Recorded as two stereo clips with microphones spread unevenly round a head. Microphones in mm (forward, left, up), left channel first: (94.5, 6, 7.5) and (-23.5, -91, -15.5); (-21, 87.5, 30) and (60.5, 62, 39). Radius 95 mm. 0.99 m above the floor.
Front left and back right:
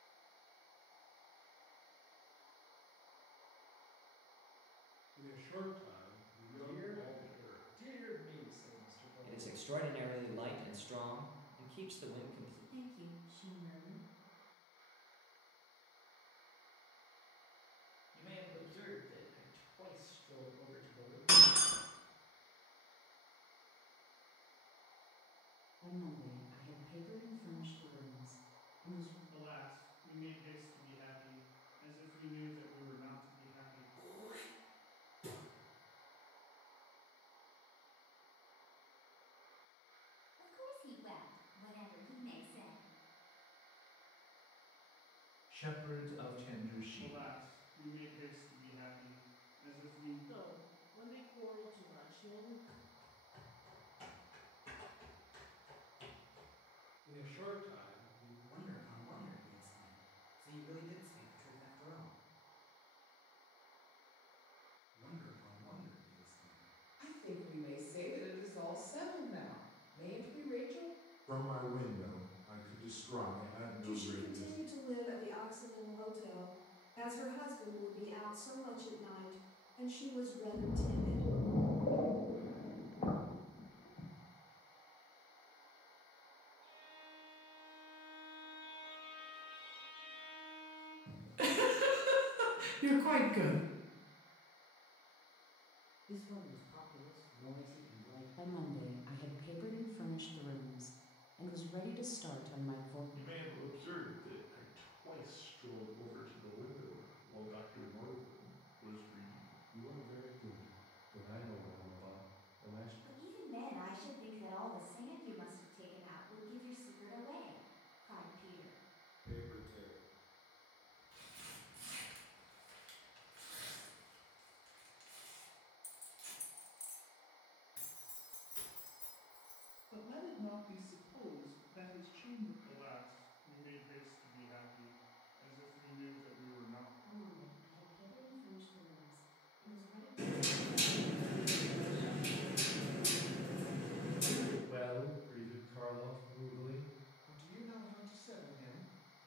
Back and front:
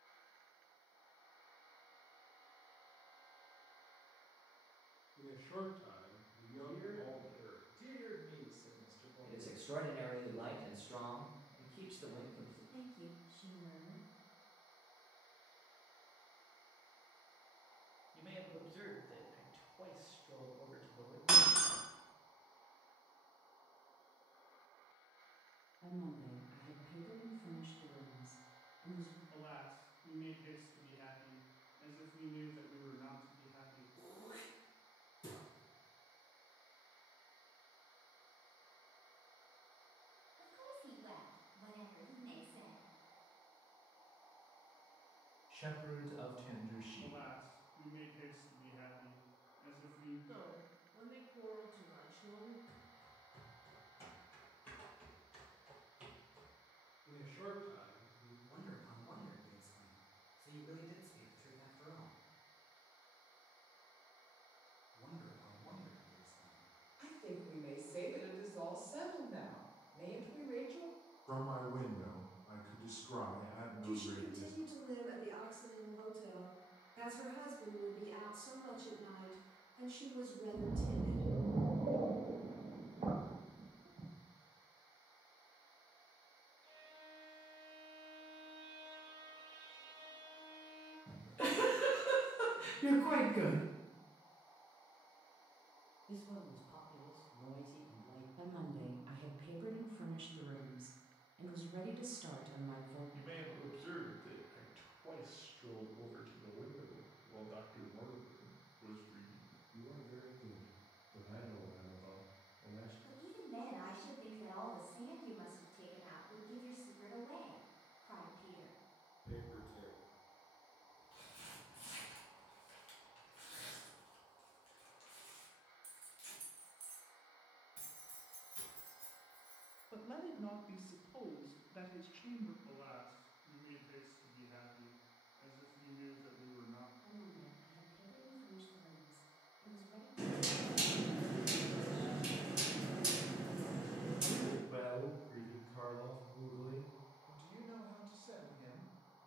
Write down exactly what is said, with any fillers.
In a short time, the young Dear, dear me, said Mister Bumblebee. It is extraordinarily light and strong, and keeps the wind complete. Thank you, she murmured. You may have observed that I twice strolled over to the window. On Monday, I had papered and furnished the rooms, and was... Alas, we made haste to be happy, as if we knew that we were not to be happy. Of course he wept, whatever he may say. Shepherd of tender sheep. Alas, we made haste to be happy, as if we... No, when they quarrel too much, you will... In a short time, we wonder upon wonder, he exclaimed. So you really did speak the truth after all. Wonder upon wonder, he exclaimed. I think we may say that it is all settled now. Mayn't we, Rachel? From my window, I could descry at no radius. She should continue to live at the Oxenden Hotel, as her husband would be out so much at night, and she was rather timid. You're quite good. This one was populous, noisy, and light. On Monday, I had papered and furnished the rooms, and was ready to start on my voyage. You may have observed that I twice strolled over to the window while Doctor Northern was reading. You are very good, but I know what I'm about. And I should... But even then, I should think that all the sand you must have taken out would give your secret away, cried Peter. Paper tip. But let it not be supposed that his chamber... Alas, we made haste to be happy, as if we knew that we were not. A moment, I had papered and furnished the rooms, and was ready to... Well, greeted Karloff moodily. Do you know how to settle him?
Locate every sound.
5.2 s a man speaking: 150° right, 0.6 m; by 7.6 s 125° left, 1.2 m
6.6 s a woman speaking: 70° right, 1.0 m
9.2 s a man speaking: 100° right, 0.6 m
12.7 s a woman speaking: 140° right, 0.9 m
18.1 s a man speaking: 70° left, 0.7 m
21.3 s breaking glass: 65° left, 1.8 m
25.8 s a woman speaking: 95° left, 1.3 m
29.3 s a man speaking: 95° left, 1.3 m
34.0 s throat clearing: 130° left, 1.7 m
40.4 s a woman speaking: 10° left, 1.0 m
45.5 s a man speaking: 65° left, 1.8 m
47.0 s a man speaking: 160° right, 0.6 m
50.3 s a woman speaking: 40° left, 0.6 m
52.7 s running footsteps: 135° left, 1.8 m; by 56.6 s 30° left, 1.4 m
57.0 s a man speaking: 130° right, 1.0 m
58.4 s a man speaking: 125° left, 1.7 m
64.9 s a man speaking: 135° left, 0.8 m
67.0 s a woman speaking: 65° left, 1.8 m
71.3 s a man speaking: 140° left, 1.1 m
73.8 s a woman speaking: 15° right, 1.5 m
80.5 s a splash: 5° right, 0.6 m
86.6 s a violin: 5° right, 0.5 m
91.1 s a giggle: 125° right, 0.5 m
96.1 s a man speaking: 90° left, 0.7 m
98.4 s a woman speaking: 30° right, 0.5 m
103.1 s a man speaking: 70° left, 1.0 m
109.7 s a man speaking: 85° right, 0.8 m
113.0 s a woman speaking: 170° right, 0.9 m
119.2 s tearing paper: straight behind, 0.6 m
125.8 s keys jangling: 35° right, 0.6 m
127.8 s keys jangling: 25° right, 1.5 m
129.9 s a woman speaking: 90° left, 0.6 m
132.6 s a man speaking: 25° right, 0.9 m
137.0 s a woman speaking: 80° left, 1.2 m
140.2 s knocking: 65° left, 1.9 m
144.7 s a man speaking: 135° left, 1.7 m
147.3 s a man speaking: 10° right, 0.8 m